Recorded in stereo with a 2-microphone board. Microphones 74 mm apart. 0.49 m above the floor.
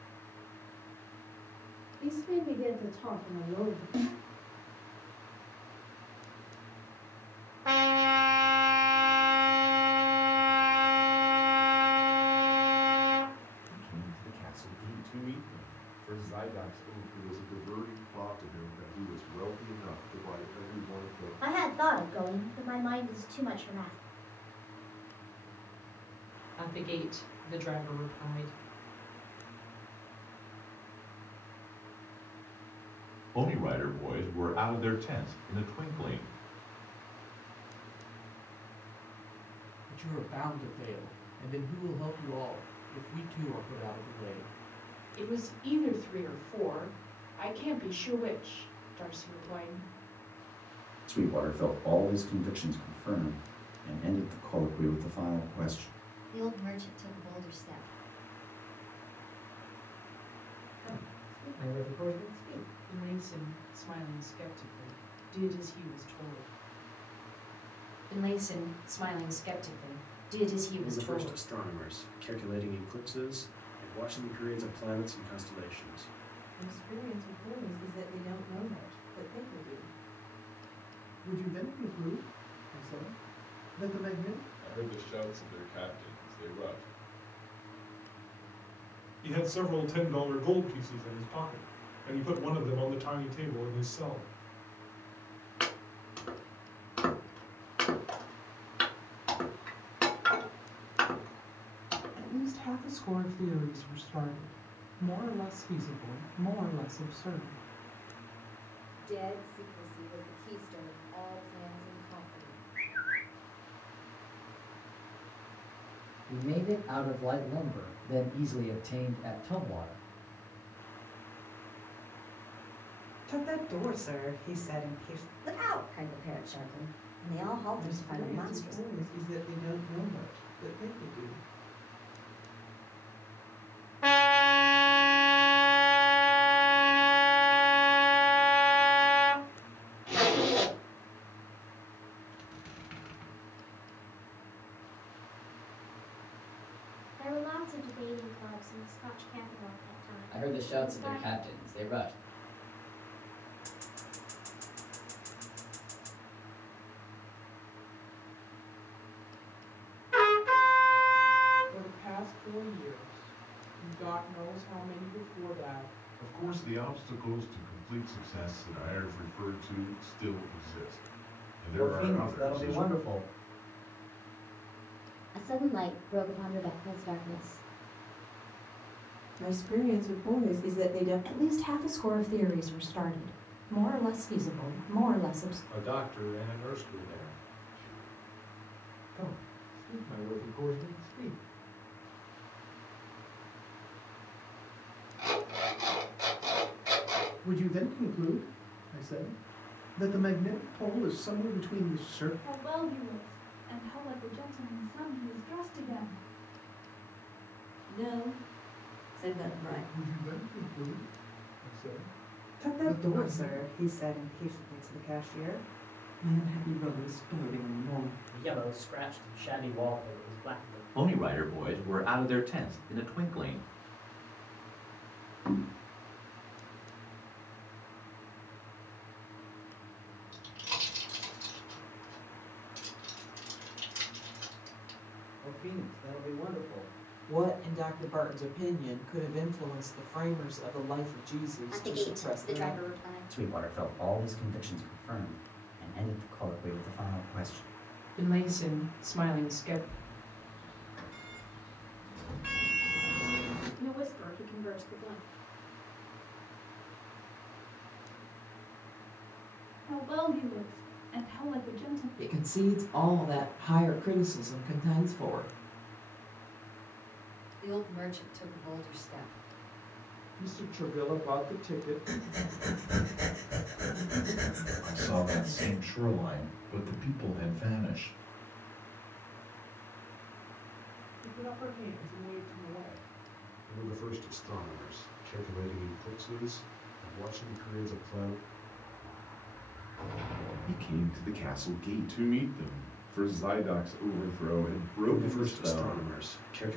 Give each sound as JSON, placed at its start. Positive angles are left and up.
{"t": 2.0, "sound": "a woman speaking", "side_deg": -45, "distance_m": 1.6}
{"t": 3.9, "sound": "a snare drum", "side_deg": -80, "distance_m": 0.7}
{"t": 7.7, "sound": "a trumpet", "side_deg": -50, "distance_m": 0.6}
{"t": 13.7, "sound": "a man speaking", "side_deg": -25, "distance_m": 1.6}
{"t": 17.1, "sound": "a man speaking", "side_deg": -5, "distance_m": 0.9}
{"t": 21.4, "sound": "a woman speaking", "side_deg": -20, "distance_m": 1.6}
{"t": 26.6, "sound": "a woman speaking", "side_deg": 15, "distance_m": 1.6}
{"t": 33.3, "sound": "a man speaking", "side_deg": -30, "distance_m": 1.5}
{"t": 39.9, "sound": "a woman speaking", "side_deg": 20, "distance_m": 1.0}
{"t": 45.2, "sound": "a woman speaking", "side_deg": 15, "distance_m": 1.3}
{"t": 51.1, "sound": "a man speaking", "side_deg": -20, "distance_m": 1.1}
{"t": 56.3, "sound": "a woman speaking", "side_deg": -30, "distance_m": 0.9}
{"t": 60.8, "sound": "a man speaking", "side_deg": -35, "distance_m": 1.8}
{"t": 62.9, "sound": "a woman speaking", "side_deg": -30, "distance_m": 1.9}
{"t": 68.1, "sound": "a woman speaking", "side_deg": -55, "distance_m": 1.3}
{"t": 70.8, "sound": "a man speaking", "side_deg": -15, "distance_m": 0.7}
{"t": 76.6, "sound": "a woman speaking", "side_deg": -20, "distance_m": 0.9}
{"t": 81.2, "sound": "a man speaking", "side_deg": -20, "distance_m": 1.2}
{"t": 84.6, "sound": "a man speaking", "side_deg": 30, "distance_m": 0.9}
{"t": 89.2, "sound": "a man speaking", "side_deg": 10, "distance_m": 1.3}
{"t": 95.6, "sound": "chopping", "side_deg": 15, "distance_m": 0.7}
{"t": 102.2, "sound": "a woman speaking", "side_deg": -35, "distance_m": 1.0}
{"t": 108.9, "sound": "a woman speaking", "side_deg": 20, "distance_m": 1.4}
{"t": 112.8, "sound": "a bird", "side_deg": 15, "distance_m": 1.0}
{"t": 116.3, "sound": "a man speaking", "side_deg": -35, "distance_m": 1.0}
{"t": 123.3, "sound": "a woman speaking", "side_deg": 10, "distance_m": 0.9}
{"t": 125.4, "sound": "a woman speaking", "side_deg": -45, "distance_m": 1.3}
{"t": 127.8, "sound": "a woman speaking", "side_deg": -20, "distance_m": 1.2}
{"t": 134.0, "sound": "a trumpet", "side_deg": 20, "distance_m": 0.6}
{"t": 140.1, "sound": "a zipper", "side_deg": 10, "distance_m": 1.3}
{"t": 142.3, "sound": "a squeak", "side_deg": -15, "distance_m": 0.7}
{"t": 147.2, "sound": "a woman speaking", "side_deg": -25, "distance_m": 0.8}
{"t": 150.3, "sound": "a man speaking", "side_deg": -30, "distance_m": 1.9}
{"t": 153.6, "sound": "scissors", "side_deg": -35, "distance_m": 1.7}
{"t": 160.1, "sound": "a trumpet", "side_deg": 5, "distance_m": 1.0}
{"t": 161.7, "sound": "a woman speaking", "side_deg": -30, "distance_m": 1.1}
{"t": 166.2, "sound": "a man speaking", "side_deg": -40, "distance_m": 1.6}
{"t": 171.8, "sound": "a man speaking", "side_deg": -30, "distance_m": 1.8}
{"t": 175.3, "sound": "a woman speaking", "side_deg": 20, "distance_m": 1.4}
{"t": 179.4, "sound": "a woman speaking", "side_deg": -35, "distance_m": 1.2}
{"t": 181.2, "sound": "a woman speaking", "side_deg": -10, "distance_m": 1.2}
{"t": 185.7, "sound": "a man speaking", "side_deg": -5, "distance_m": 1.6}
{"t": 187.8, "sound": "whispering", "side_deg": -45, "distance_m": 1.6}
{"t": 189.1, "sound": "a man speaking", "side_deg": -40, "distance_m": 1.8}
{"t": 195.2, "sound": "an alarm clock", "side_deg": -55, "distance_m": 0.8}
{"t": 197.4, "sound": "a man speaking", "side_deg": -5, "distance_m": 0.7}
{"t": 202.4, "sound": "a woman speaking", "side_deg": -35, "distance_m": 1.3}
{"t": 207.9, "sound": "a woman speaking", "side_deg": -5, "distance_m": 0.9}
{"t": 209.9, "sound": "a man speaking", "side_deg": 20, "distance_m": 1.8}
{"t": 212.6, "sound": "a woman speaking", "side_deg": -25, "distance_m": 1.2}
{"t": 216.2, "sound": "a man speaking", "side_deg": -30, "distance_m": 0.7}
{"t": 218.3, "sound": "a man speaking", "side_deg": -50, "distance_m": 1.4}
{"t": 220.9, "sound": "a man speaking", "side_deg": -20, "distance_m": 0.7}
{"t": 225.4, "sound": "knocking", "side_deg": -45, "distance_m": 1.2}
{"t": 230.3, "sound": "a pop", "side_deg": -30, "distance_m": 1.5}
{"t": 235.4, "sound": "a man speaking", "side_deg": -25, "distance_m": 1.1}
{"t": 237.3, "sound": "a woman speaking", "side_deg": 0, "distance_m": 1.1}
{"t": 241.7, "sound": "a woman speaking", "side_deg": 10, "distance_m": 0.7}
{"t": 243.3, "sound": "a man speaking", "side_deg": -20, "distance_m": 1.5}
{"t": 248.2, "sound": "a woman speaking", "side_deg": -40, "distance_m": 1.8}
{"t": 249.9, "sound": "a sliding door", "side_deg": -30, "distance_m": 1.0}
{"t": 253.8, "sound": "a woman speaking", "side_deg": 25, "distance_m": 1.5}
{"t": 259.9, "sound": "a woman speaking", "side_deg": -15, "distance_m": 1.2}
{"t": 262.2, "sound": "a woman speaking", "side_deg": -30, "distance_m": 0.8}
{"t": 267.6, "sound": "a woman speaking", "side_deg": -35, "distance_m": 1.7}
{"t": 270.4, "sound": "a woman speaking", "side_deg": -30, "distance_m": 0.7}
{"t": 272.1, "sound": "breathing", "side_deg": -40, "distance_m": 1.5}
{"t": 274.8, "sound": "a man speaking", "side_deg": -35, "distance_m": 1.5}
{"t": 281.2, "sound": "a woman speaking", "side_deg": -40, "distance_m": 1.1}
{"t": 283.7, "sound": "a man speaking", "side_deg": -35, "distance_m": 1.8}
{"t": 288.4, "sound": "an explosion", "side_deg": -25, "distance_m": 1.8}
{"t": 290.7, "sound": "a man speaking", "side_deg": -20, "distance_m": 0.7}
{"t": 295.0, "sound": "a man speaking", "side_deg": -10, "distance_m": 0.7}